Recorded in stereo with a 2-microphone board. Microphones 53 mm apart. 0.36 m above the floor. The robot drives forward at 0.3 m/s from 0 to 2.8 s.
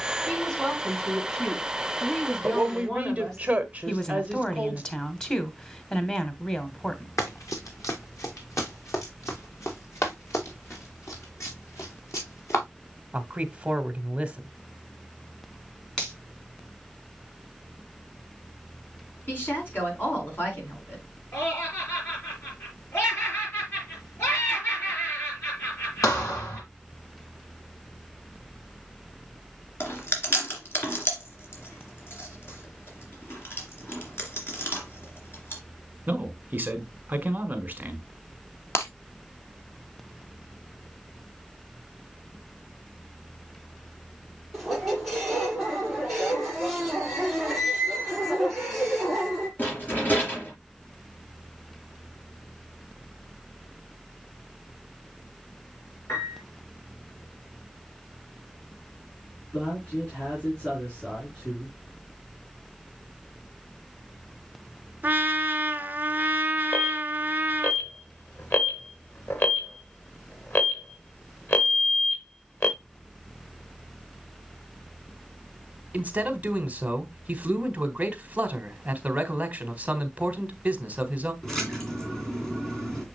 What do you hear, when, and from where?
0.3 s a woman speaking: 5° left (ahead or behind), 3 m
2.4 s a woman speaking: 30° right (ahead or behind), 0.9 m; by 4.8 s 25° right (ahead or behind), 1.0 m
3.9 s a woman speaking: 15° left (ahead or behind), 1.2 m
7.2 s running footsteps: 75° left (ahead or behind), 1.9 m; by 12.7 s 60° left (ahead or behind), 4.5 m
13.1 s a man speaking: 20° right (ahead or behind), 1.0 m
16.0 s a finger snap: 10° left (ahead or behind), 4 m
19.3 s a woman speaking: 40° left (ahead or behind), 4.5 m
21.3 s laughter: 45° left (ahead or behind), 6 m
26.0 s a thud: 85° left, 2.5 m
29.8 s chewing: 45° left (ahead or behind), 2.5 m
36.1 s a man speaking: 30° right (ahead or behind), 1.7 m
38.8 s breaking glass: 55° left (ahead or behind), 1.4 m
44.5 s a squeak: 5° left (ahead or behind), 5.5 m
49.6 s a rattle: 35° left (ahead or behind), 4.5 m
56.1 s a piano: 60° left (ahead or behind), 4.5 m
59.5 s a man speaking: 25° left (ahead or behind), 4 m
65.0 s a trumpet: 35° right (ahead or behind), 0.7 m
66.7 s an alarm: 45° left (ahead or behind), 1.1 m
75.9 s a man speaking: 25° right (ahead or behind), 1.3 m
81.4 s a splash: 10° left (ahead or behind), 2.5 m